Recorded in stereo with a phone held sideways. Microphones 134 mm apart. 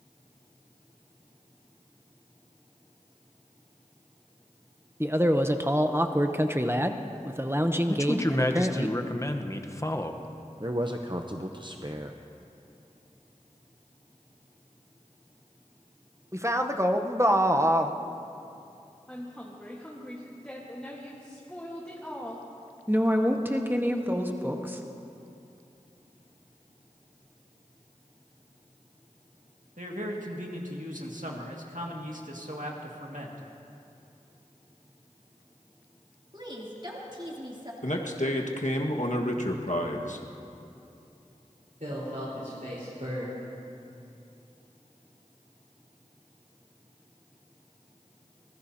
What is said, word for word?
The other was a tall, awkward country lad with a lounging gait. Which would your majesty recommend me to follow? There was a constable to spare. We found the golden ball. I'm hungry, hungry to death, and now you've spoiled it all. No, I won't take any of those books. They are very convenient to use in summer, as common yeast is so apt to ferment. Please, don't tease me so. The next day it came on a richer prize. Phil felt his face burn.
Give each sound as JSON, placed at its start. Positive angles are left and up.
{"t": 5.0, "sound": "a man speaking", "side_deg": -20, "distance_m": 0.7}
{"t": 7.9, "sound": "a man speaking", "side_deg": 25, "distance_m": 0.9}
{"t": 10.6, "sound": "a man speaking", "side_deg": -35, "distance_m": 0.6}
{"t": 16.3, "sound": "a man speaking", "side_deg": -20, "distance_m": 0.8}
{"t": 19.1, "sound": "a woman speaking", "side_deg": 10, "distance_m": 1.5}
{"t": 22.9, "sound": "a woman speaking", "side_deg": -15, "distance_m": 1.2}
{"t": 29.8, "sound": "a man speaking", "side_deg": -75, "distance_m": 2.0}
{"t": 36.3, "sound": "a woman speaking", "side_deg": -35, "distance_m": 3.0}
{"t": 37.8, "sound": "a man speaking", "side_deg": 70, "distance_m": 1.6}
{"t": 41.8, "sound": "a man speaking", "side_deg": -75, "distance_m": 4.5}